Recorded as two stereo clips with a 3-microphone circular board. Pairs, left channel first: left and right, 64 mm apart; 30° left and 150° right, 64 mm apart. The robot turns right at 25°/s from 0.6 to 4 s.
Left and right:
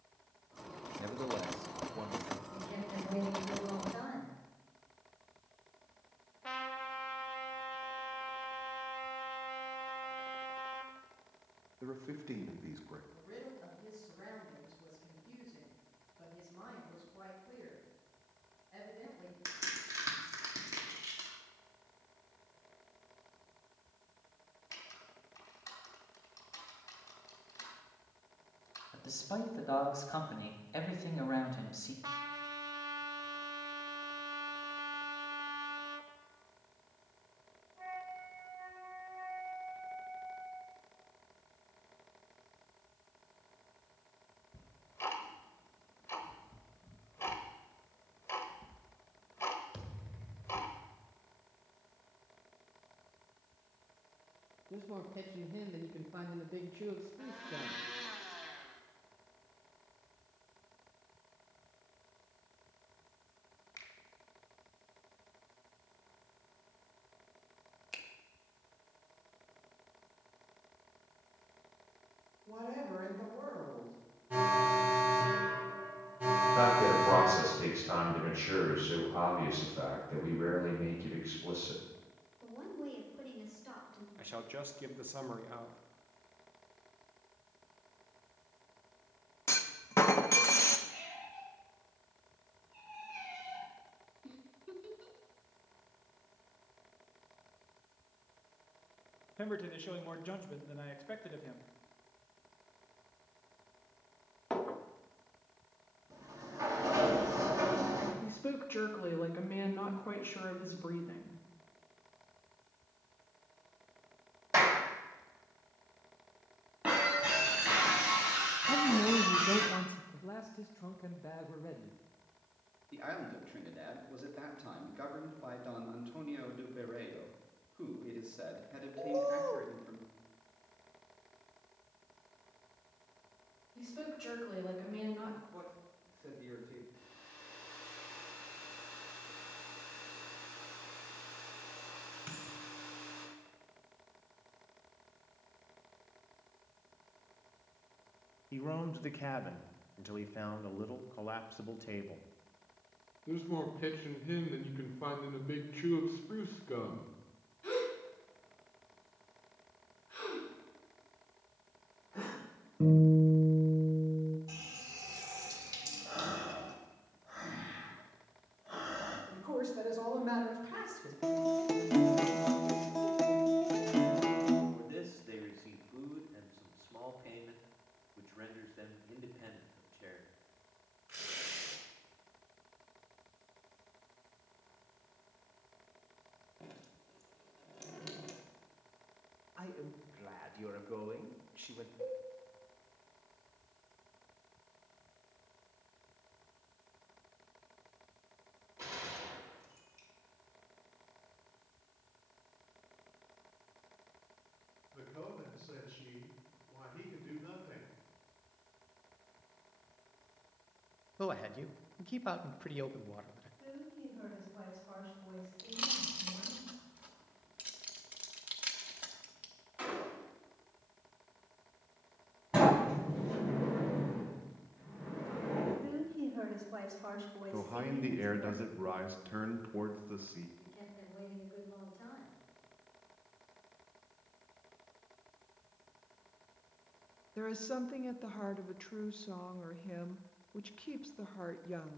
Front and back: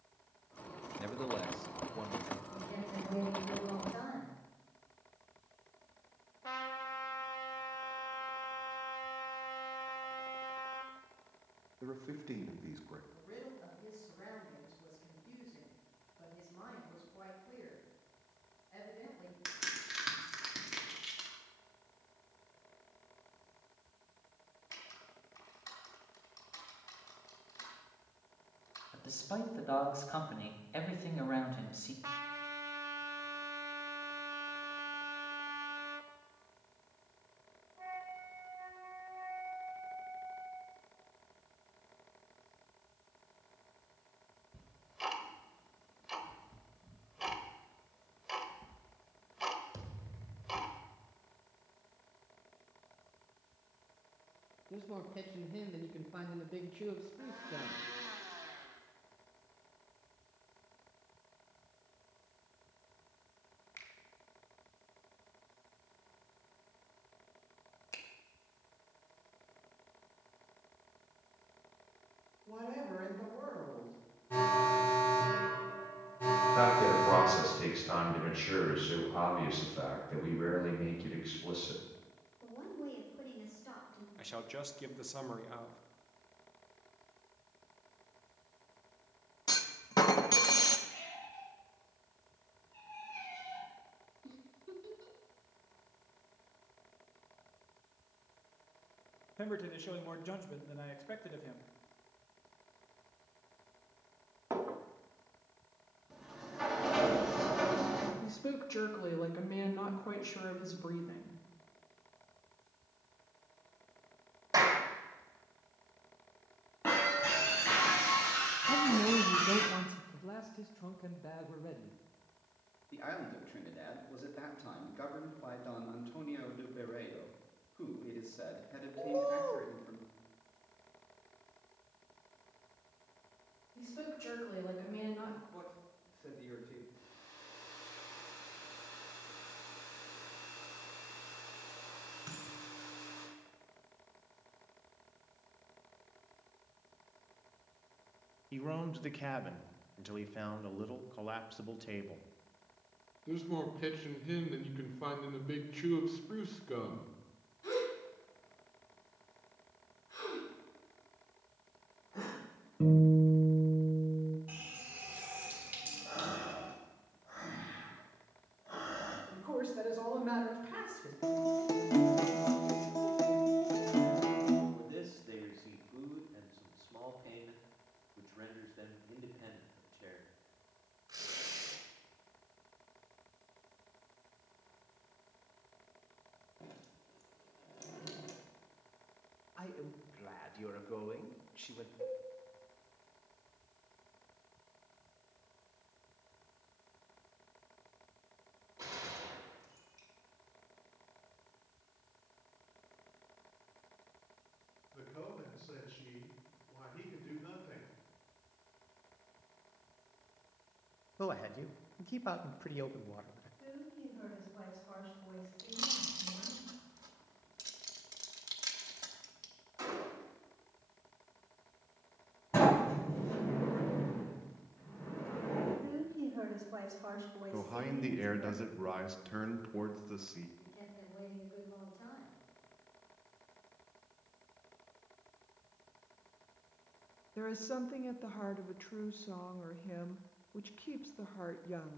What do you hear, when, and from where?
1.0 s a man speaking: 75° right, 0.8 m; by 2.4 s 40° right, 0.8 m
2.5 s a woman speaking: 25° right, 4.5 m; by 4.3 s 15° left, 4.5 m
6.4 s a trumpet: 10° left, 1.4 m
11.8 s a man speaking: 125° right, 1.2 m
13.1 s a woman speaking: 30° right, 6 m
19.4 s a crack: 65° right, 1.9 m
24.7 s typing on a keyboard: 50° left, 2.5 m
28.9 s a man speaking: 75° left, 1.7 m
32.0 s a trumpet: 110° right, 0.6 m
37.8 s a flute: 120° right, 1.4 m
44.5 s ticking: 125° left, 1.0 m
49.7 s a thud: 165° right, 1.7 m
54.7 s a man speaking: 80° right, 0.9 m
57.2 s a blender: 175° right, 1.6 m
63.8 s a finger snap: 65° left, 1.7 m
67.9 s a finger snap: 5° right, 1.1 m
72.5 s a woman speaking: 75° right, 4 m
74.3 s an alarm: 30° right, 1.8 m
76.5 s a man speaking: 50° right, 6 m
82.4 s a woman speaking: 10° right, 4 m
84.2 s a man speaking: 65° right, 0.8 m
89.5 s a clunk: 45° left, 0.6 m
90.9 s a squeak: 15° right, 4 m
94.2 s a giggle: 155° right, 3 m
99.4 s a man speaking: 30° left, 0.9 m
104.5 s a clink: 165° left, 0.8 m
106.1 s a sliding door: 65° right, 1.6 m
108.2 s a woman speaking: 35° left, 1.5 m
114.5 s a clap: 130° right, 3 m
116.8 s breaking glass: 20° right, 3.5 m
118.7 s a woman speaking: 145° left, 0.6 m
120.1 s a man speaking: 45° left, 0.7 m
122.9 s a man speaking: 25° right, 1.9 m
129.0 s a bird: 95° right, 0.9 m
133.8 s a woman speaking: 10° right, 5.5 m
135.5 s a man speaking: 40° right, 3.5 m
136.9 s a hair dryer: 15° left, 4.5 m
142.3 s a dropped coin: 145° right, 2.5 m
148.5 s a man speaking: 115° left, 0.7 m
153.3 s a man speaking: 115° left, 1.1 m
157.6 s a gasp: 20° left, 4 m
162.8 s a guitar: 50° right, 2 m
164.5 s a running tap: 90° right, 1.5 m
166.1 s a gasp: straight ahead, 4.5 m
169.3 s a man speaking: 85° right, 3 m
171.2 s a guitar: straight ahead, 0.8 m
174.7 s a man speaking: 140° right, 1.8 m
181.1 s tearing paper: 140° right, 3 m
186.6 s dripping: 5° left, 1.4 m
189.6 s a man speaking: 35° right, 1.2 m
192.0 s a cowbell: 35° right, 1.9 m
198.8 s a gunshot: 125° right, 2 m
204.9 s a man speaking: 30° right, 3.5 m
211.2 s a man speaking: 20° left, 0.6 m
213.6 s a woman speaking: 30° right, 5 m
215.6 s a pop: 160° right, 1.0 m
219.8 s a gunshot: 160° right, 1.2 m
222.5 s a sliding door: 20° right, 5 m
225.8 s a woman speaking: 125° right, 2 m
227.5 s a man speaking: 80° right, 0.9 m
230.6 s a woman speaking: 30° left, 4 m
237.4 s a woman speaking: 35° left, 0.5 m